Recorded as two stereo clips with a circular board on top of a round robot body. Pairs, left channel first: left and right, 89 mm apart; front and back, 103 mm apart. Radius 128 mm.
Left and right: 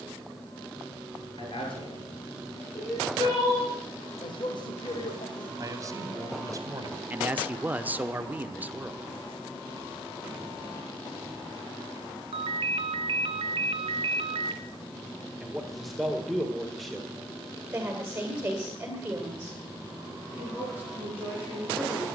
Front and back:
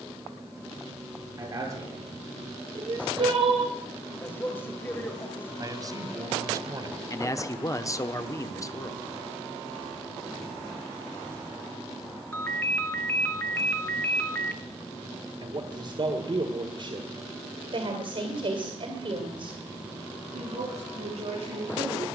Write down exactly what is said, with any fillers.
I got you. I have seen him this morning. And as he was, so are we in this world. And what does a scholar do aboard the ship? They have the same tastes and feelings. He hopes to enjoy some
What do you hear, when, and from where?
1.4 s a man speaking: 120° left, 8 m
2.8 s crying: 145° left, 6 m
4.2 s a man speaking: 70° left, 2 m
5.6 s a man speaking: 135° right, 2 m
7.1 s a man speaking: 30° right, 1.2 m
12.3 s a ringtone: 75° right, 1.0 m
15.4 s a man speaking: straight behind, 2 m
17.7 s a woman speaking: 160° right, 2.5 m
20.3 s a woman speaking: 155° left, 8.5 m